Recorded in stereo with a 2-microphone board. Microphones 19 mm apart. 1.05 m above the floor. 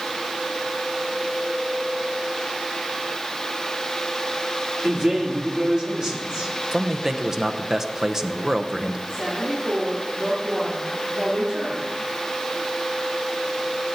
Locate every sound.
4.8 s a man speaking: 45° right (ahead or behind), 3 m
6.7 s a man speaking: 35° right (ahead or behind), 0.7 m
9.1 s a woman speaking: 70° right (ahead or behind), 3.5 m